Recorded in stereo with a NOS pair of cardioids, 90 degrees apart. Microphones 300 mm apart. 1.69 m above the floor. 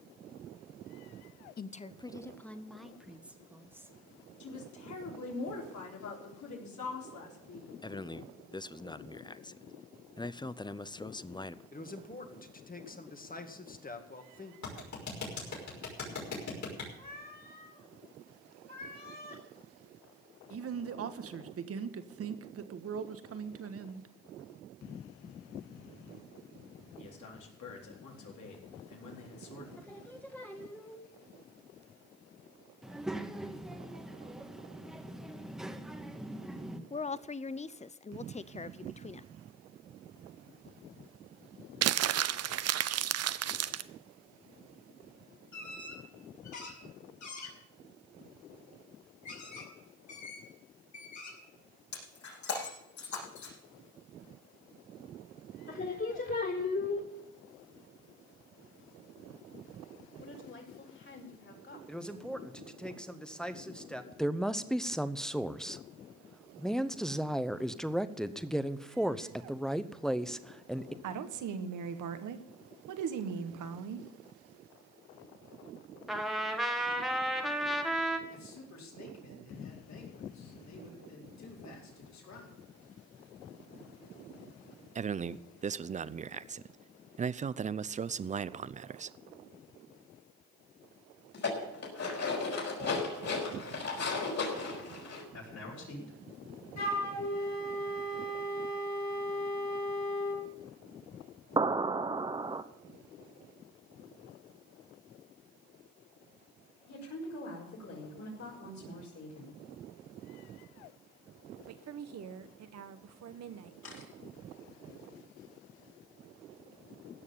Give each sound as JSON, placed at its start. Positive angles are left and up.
{"t": 1.6, "sound": "a woman speaking", "azimuth_deg": 30, "distance_m": 0.7}
{"t": 4.4, "sound": "a woman speaking", "azimuth_deg": 65, "distance_m": 4.5}
{"t": 7.8, "sound": "a man speaking", "azimuth_deg": 15, "distance_m": 0.7}
{"t": 11.7, "sound": "a man speaking", "azimuth_deg": 25, "distance_m": 2.0}
{"t": 14.6, "sound": "a clap", "azimuth_deg": 65, "distance_m": 6.0}
{"t": 17.0, "sound": "a cat meowing", "azimuth_deg": 30, "distance_m": 3.5}
{"t": 20.5, "sound": "a man speaking", "azimuth_deg": -50, "distance_m": 1.4}
{"t": 27.0, "sound": "a man speaking", "azimuth_deg": 70, "distance_m": 4.0}
{"t": 29.8, "sound": "singing", "azimuth_deg": 5, "distance_m": 1.9}
{"t": 32.8, "sound": "a child speaking", "azimuth_deg": 0, "distance_m": 1.6}
{"t": 36.9, "sound": "a woman speaking", "azimuth_deg": 20, "distance_m": 0.6}
{"t": 41.8, "sound": "crumpling", "azimuth_deg": -55, "distance_m": 0.7}
{"t": 45.5, "sound": "a squeak", "azimuth_deg": 65, "distance_m": 5.0}
{"t": 51.9, "sound": "breaking glass", "azimuth_deg": 65, "distance_m": 6.5}
{"t": 55.7, "sound": "singing", "azimuth_deg": 40, "distance_m": 4.0}
{"t": 60.2, "sound": "a woman speaking", "azimuth_deg": 40, "distance_m": 4.0}
{"t": 61.9, "sound": "a man speaking", "azimuth_deg": 0, "distance_m": 1.5}
{"t": 64.1, "sound": "a woman speaking", "azimuth_deg": 0, "distance_m": 0.8}
{"t": 71.0, "sound": "a woman speaking", "azimuth_deg": -70, "distance_m": 1.6}
{"t": 76.1, "sound": "a trumpet", "azimuth_deg": 0, "distance_m": 1.7}
{"t": 78.3, "sound": "a man speaking", "azimuth_deg": 60, "distance_m": 4.5}
{"t": 85.0, "sound": "a man speaking", "azimuth_deg": -25, "distance_m": 0.5}
{"t": 91.3, "sound": "dishes clattering", "azimuth_deg": 55, "distance_m": 5.5}
{"t": 95.3, "sound": "a man speaking", "azimuth_deg": 65, "distance_m": 7.0}
{"t": 96.8, "sound": "a flute", "azimuth_deg": 65, "distance_m": 5.5}
{"t": 101.6, "sound": "an explosion", "azimuth_deg": -15, "distance_m": 1.0}
{"t": 106.9, "sound": "a woman speaking", "azimuth_deg": 60, "distance_m": 5.5}
{"t": 111.7, "sound": "a woman speaking", "azimuth_deg": -55, "distance_m": 1.2}
{"t": 113.8, "sound": "a camera shutter", "azimuth_deg": 60, "distance_m": 7.0}